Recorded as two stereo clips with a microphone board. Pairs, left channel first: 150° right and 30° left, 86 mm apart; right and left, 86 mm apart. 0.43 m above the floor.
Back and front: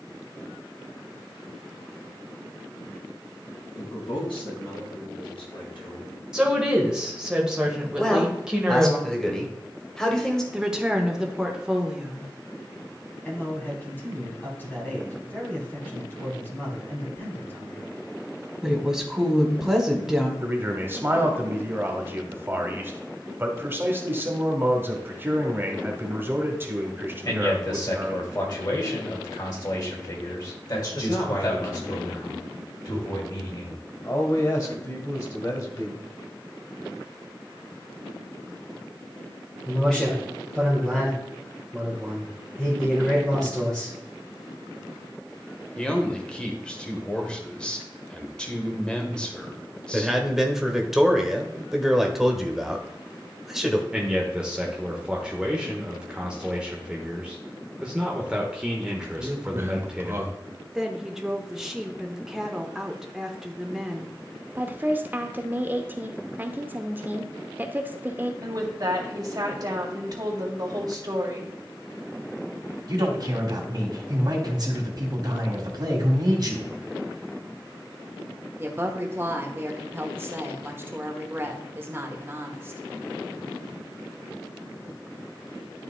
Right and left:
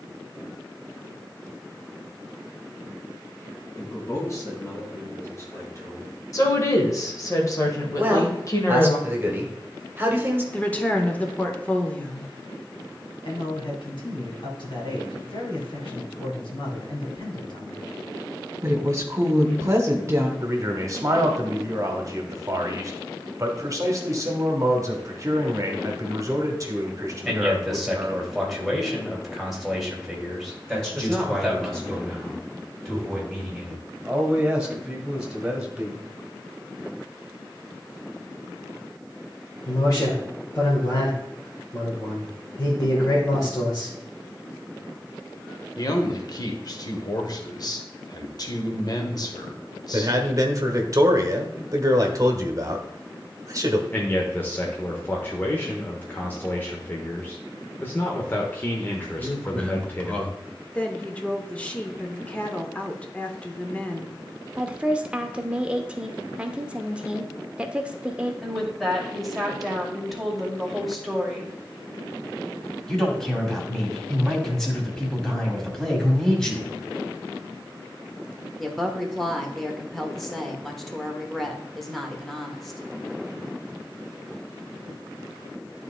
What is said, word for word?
It provokes the confidence, like Joan. So it is, said Sergeant Whitley. Well, ask the goody. How do you think the return of the portfolio? Emma had continued up to that age, very affectionate toward his mother and dependent on her. It was cool and pleasant down. The reader may smile at the meteorology of the Far East, but precisely similar modes of procuring rain had been resorted to in Christian and Europe. And yet the secular fluctuation of the constellation figures. That's just why we must go now, to avoid meeting you. All we ask of people is to let us be. Moshe, but I'm glad, Mother One. He'd be a great loss to us. He only keeps two horses and two men servants. If it hadn't been for Victoria, the girl I told you about, I should have. And yet the secular fluctuation of the constellation figures is not without keen interest for the meditative. Then he drove the sheep and the cattle out after the men. By the first act of May eighteenth, nineteen seventeen, it fixed the eighth. And with that, he sat down and told them the whole story. You don't care about me. You might consider the people dying of the plague who need you. The above reply, we are compelled to say, much to our regret, is not even honest.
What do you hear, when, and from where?
3.8 s a man speaking: 140° right, 3.5 m; by 6.2 s 145° right, 2 m
6.3 s a woman speaking: 50° right, 1.4 m
8.0 s a man speaking: 130° left, 1.4 m
10.5 s a woman speaking: 40° right, 1.0 m
13.2 s a man speaking: 85° right, 2.5 m
18.6 s a woman speaking: 110° left, 1.4 m
20.4 s a man speaking: 75° left, 1.3 m
27.2 s a man speaking: straight behind, 2 m
30.7 s a man speaking: 175° right, 3 m
34.0 s a man speaking: 170° left, 1.9 m
39.6 s a man speaking: 65° right, 1.9 m
45.8 s a man speaking: 75° right, 1.2 m
49.9 s a man speaking: 115° left, 1.0 m
53.9 s a man speaking: 40° right, 1.0 m
59.2 s a man speaking: 20° right, 1.2 m
60.8 s a woman speaking: 45° right, 0.8 m
64.5 s a woman speaking: 35° left, 0.8 m
68.4 s a woman speaking: straight ahead, 2 m
72.9 s a man speaking: 5° right, 2 m
78.6 s a woman speaking: 5° right, 1.1 m